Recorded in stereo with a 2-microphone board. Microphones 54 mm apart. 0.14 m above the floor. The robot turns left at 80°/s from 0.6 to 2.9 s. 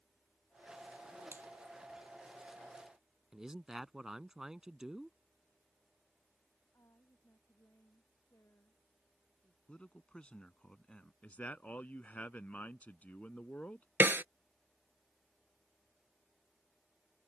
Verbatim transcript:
And isn't that what I'm trying to do? I was not to blame, sir. A political prisoner called M. Is that all you have in mind to do in the world?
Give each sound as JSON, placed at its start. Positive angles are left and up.
{"t": 1.3, "sound": "a finger snap", "side_deg": -40}
{"t": 3.3, "sound": "a man speaking", "side_deg": -10}
{"t": 6.7, "sound": "a woman speaking", "side_deg": 50}
{"t": 9.7, "sound": "a man speaking", "side_deg": 20}
{"t": 11.2, "sound": "a man speaking", "side_deg": 25}
{"t": 14.0, "sound": "a snare drum", "side_deg": -40}